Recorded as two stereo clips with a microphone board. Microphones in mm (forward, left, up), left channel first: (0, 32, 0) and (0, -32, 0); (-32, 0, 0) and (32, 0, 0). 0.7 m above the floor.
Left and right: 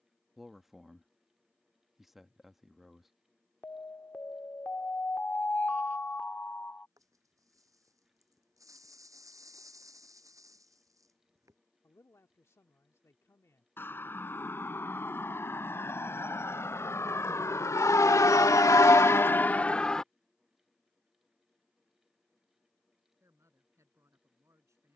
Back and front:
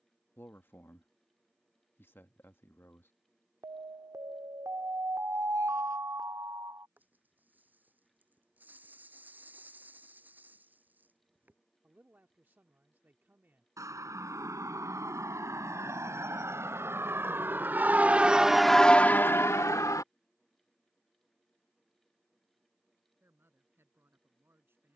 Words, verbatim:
Chloroform, he said as he rose. A little after sunrise, they come in. Their mother had brought up a large family.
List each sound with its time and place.
0.4 s a man speaking: 175° right
3.6 s an alarm: 25° left
7.0 s a rattle: 60° right
11.8 s a man speaking: 55° left
13.8 s a siren: 30° left; by 20.1 s 170° left
23.2 s a woman speaking: 50° right